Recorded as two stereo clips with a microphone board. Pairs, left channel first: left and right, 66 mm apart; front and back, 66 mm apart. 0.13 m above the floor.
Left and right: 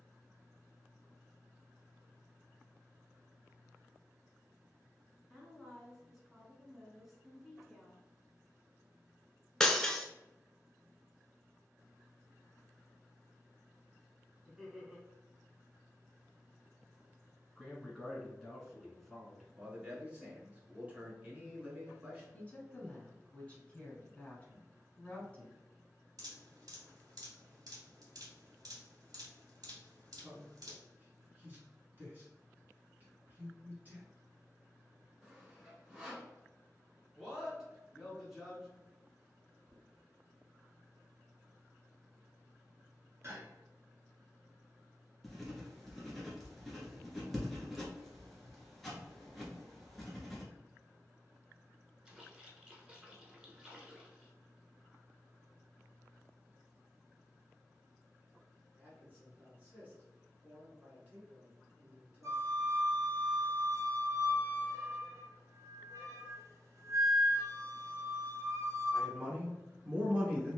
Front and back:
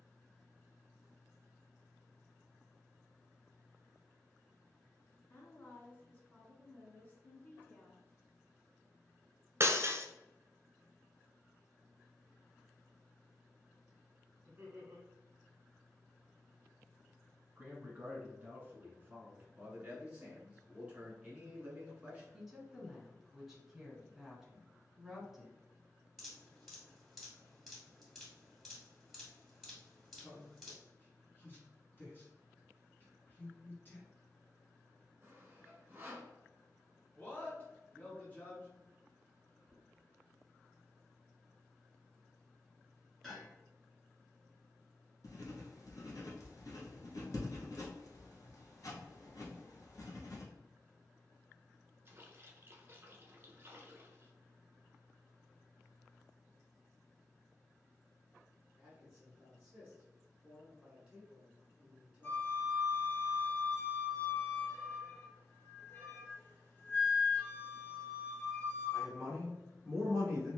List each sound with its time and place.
5.3 s a woman speaking: 5° left, 1.1 m
9.6 s breaking glass: 170° left, 0.5 m
14.4 s laughter: 155° right, 1.6 m
17.6 s a man speaking: 175° left, 1.4 m
19.6 s a man speaking: 135° right, 1.5 m
22.3 s a woman speaking: 100° left, 1.2 m
26.2 s dripping: 90° right, 1.9 m
30.2 s a man speaking: 40° right, 1.8 m
35.2 s sawing: 160° right, 1.0 m
37.2 s a man speaking: 5° right, 1.4 m
39.7 s knocking: 90° right, 1.4 m
45.2 s writing: 5° left, 1.1 m
52.0 s a splash: 160° right, 0.8 m
58.8 s a man speaking: 120° right, 1.6 m
62.2 s a flute: 60° right, 1.2 m
68.9 s a man speaking: 115° right, 1.0 m